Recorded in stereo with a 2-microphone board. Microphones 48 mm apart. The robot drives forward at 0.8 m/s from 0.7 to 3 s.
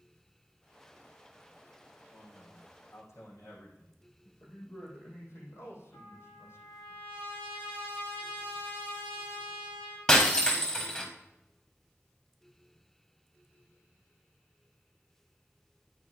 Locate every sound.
2.1 s a man speaking: 75° left (ahead or behind), 10 m; by 4.3 s 80° left, 10 m
4.4 s a man speaking: 65° left (ahead or behind), 7.5 m
5.9 s a trumpet: 50° left (ahead or behind), 8 m
10.1 s breaking glass: 20° left (ahead or behind), 4 m